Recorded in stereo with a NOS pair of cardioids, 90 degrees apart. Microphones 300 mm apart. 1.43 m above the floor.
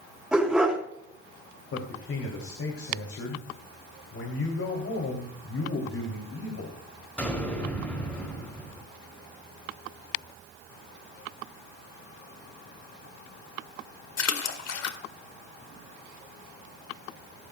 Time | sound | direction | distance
0.3 | a dog barking | 5° right | 5.5 m
1.7 | a man speaking | 50° left | 3 m
7.2 | an explosion | 5° left | 5.5 m
14.2 | a splash | 60° left | 2.0 m